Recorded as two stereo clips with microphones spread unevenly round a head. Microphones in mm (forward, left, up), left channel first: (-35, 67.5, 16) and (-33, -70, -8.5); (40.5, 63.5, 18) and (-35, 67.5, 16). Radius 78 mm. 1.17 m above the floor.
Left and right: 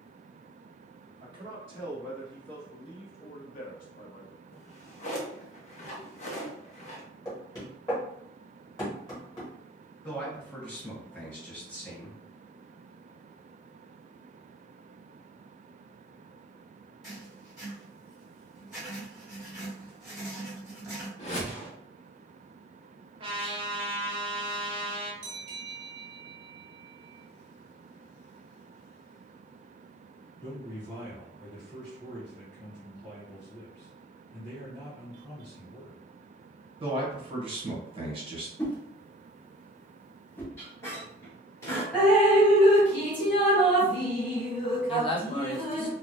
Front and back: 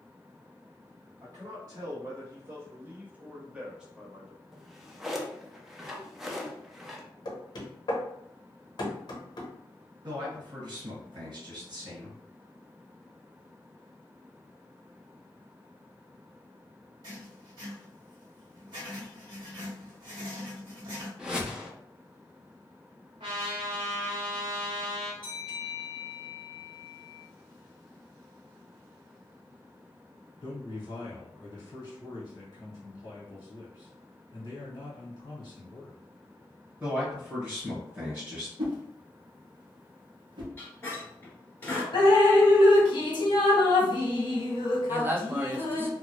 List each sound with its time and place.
1.2 s a man speaking: 130° right, 1.0 m; by 4.4 s 90° left, 1.2 m
4.5 s a drawer: 90° left, 0.6 m
7.2 s knocking: 20° left, 0.8 m
10.0 s a man speaking: 175° left, 1.4 m
17.0 s writing: 175° left, 1.3 m
21.2 s a whoosh: 95° left, 0.7 m
23.2 s a trumpet: 145° right, 0.8 m
25.2 s a bell: 115° right, 1.1 m
30.4 s a man speaking: 5° left, 0.9 m
36.8 s a man speaking: 120° right, 1.1 m
38.6 s a whoosh: 170° left, 0.6 m
40.6 s a squeak: 45° left, 1.4 m
41.9 s dripping: 5° left, 0.9 m
44.9 s a man speaking: 135° left, 0.6 m